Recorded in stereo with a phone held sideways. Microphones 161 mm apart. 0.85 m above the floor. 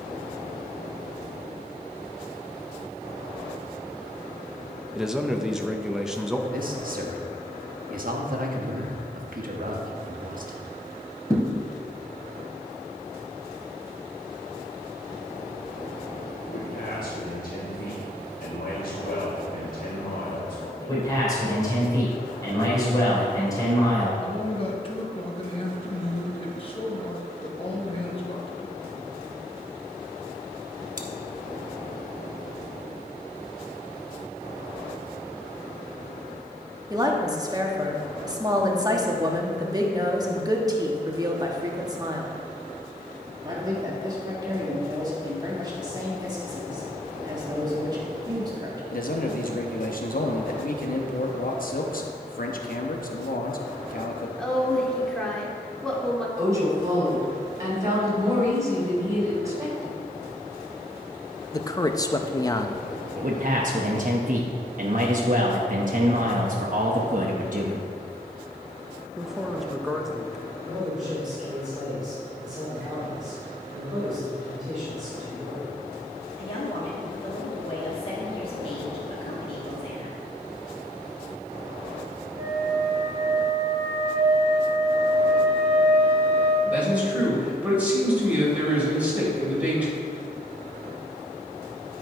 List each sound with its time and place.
5.0 s a man speaking: 5° right (ahead or behind), 0.7 m
6.5 s a man speaking: 60° right (ahead or behind), 1.2 m
11.3 s a thud: 25° right (ahead or behind), 1.0 m
16.4 s a man speaking: 60° left (ahead or behind), 1.8 m
20.8 s a man speaking: 20° left (ahead or behind), 3 m
24.2 s a man speaking: 35° left (ahead or behind), 1.2 m
31.0 s chewing: 55° right (ahead or behind), 0.8 m
36.9 s a woman speaking: 25° right (ahead or behind), 1.0 m
43.4 s a man speaking: 25° right (ahead or behind), 2 m
48.9 s a man speaking: 60° left (ahead or behind), 0.8 m
54.4 s a woman speaking: 5° left (ahead or behind), 1.7 m
56.4 s a woman speaking: 20° right (ahead or behind), 3.5 m
61.5 s a man speaking: 25° left (ahead or behind), 0.5 m
63.2 s a man speaking: 55° right (ahead or behind), 0.8 m
69.2 s a man speaking: centre (ahead or behind), 0.8 m
70.6 s a man speaking: 5° right (ahead or behind), 3 m
76.4 s a woman speaking: 35° left (ahead or behind), 1.5 m
82.3 s a flute: 50° left (ahead or behind), 1.9 m
86.7 s a man speaking: 10° right (ahead or behind), 3 m